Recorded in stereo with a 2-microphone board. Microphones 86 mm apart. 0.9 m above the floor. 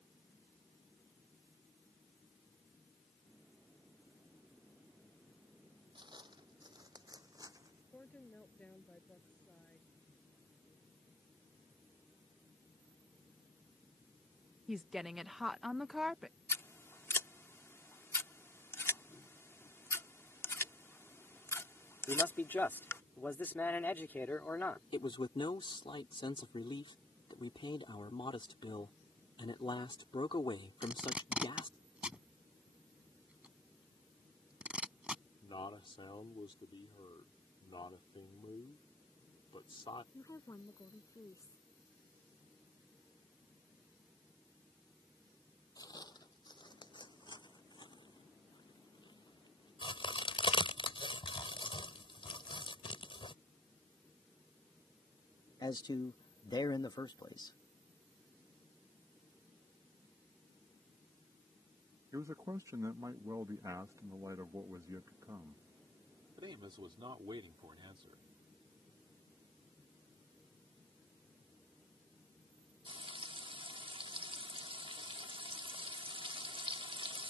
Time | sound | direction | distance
6.0 | footsteps | 65° right (ahead or behind) | ?
7.9 | a woman speaking | 15° left (ahead or behind) | ?
14.7 | a woman speaking | 5° right (ahead or behind) | ?
16.5 | scissors | 30° left (ahead or behind) | ?
22.1 | a man speaking | 25° left (ahead or behind) | ?
24.9 | a man speaking | 75° left (ahead or behind) | ?
30.8 | tape being pulled | 10° right (ahead or behind) | ?
35.4 | a man speaking | 80° left | ?
40.1 | a woman speaking | 40° left (ahead or behind) | ?
45.8 | footsteps | 45° left (ahead or behind) | ?
49.8 | a crack | 80° left | ?
55.6 | a man speaking | 55° left (ahead or behind) | ?
62.1 | a man speaking | 40° right (ahead or behind) | ?
66.4 | a man speaking | 70° right (ahead or behind) | ?
72.9 | frying | 85° right | ?